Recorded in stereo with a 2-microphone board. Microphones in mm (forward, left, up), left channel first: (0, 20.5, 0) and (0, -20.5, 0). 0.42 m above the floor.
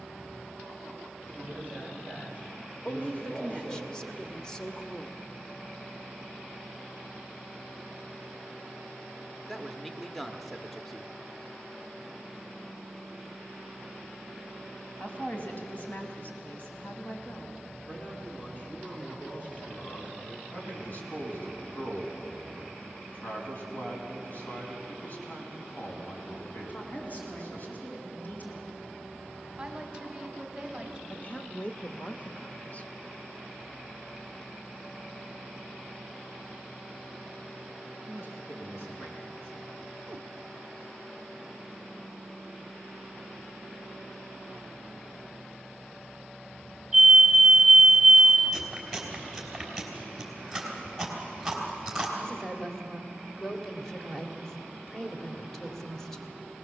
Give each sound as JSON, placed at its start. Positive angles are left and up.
{"t": 1.2, "sound": "a man speaking", "side_deg": 60, "distance_m": 9.5}
{"t": 2.9, "sound": "a woman speaking", "side_deg": 15, "distance_m": 1.2}
{"t": 9.5, "sound": "a man speaking", "side_deg": 5, "distance_m": 0.9}
{"t": 15.0, "sound": "a woman speaking", "side_deg": 40, "distance_m": 2.5}
{"t": 17.9, "sound": "a man speaking", "side_deg": 35, "distance_m": 3.5}
{"t": 20.5, "sound": "a man speaking", "side_deg": 45, "distance_m": 3.5}
{"t": 26.7, "sound": "a woman speaking", "side_deg": 40, "distance_m": 4.0}
{"t": 29.6, "sound": "a woman speaking", "side_deg": -20, "distance_m": 2.0}
{"t": 31.1, "sound": "a woman speaking", "side_deg": 40, "distance_m": 0.9}
{"t": 38.1, "sound": "a man speaking", "side_deg": 80, "distance_m": 4.5}
{"t": 40.1, "sound": "a cat meowing", "side_deg": -70, "distance_m": 0.5}
{"t": 46.9, "sound": "a fire alarm", "side_deg": 0, "distance_m": 2.5}
{"t": 48.5, "sound": "chewing", "side_deg": 0, "distance_m": 3.5}
{"t": 52.2, "sound": "a woman speaking", "side_deg": 10, "distance_m": 1.8}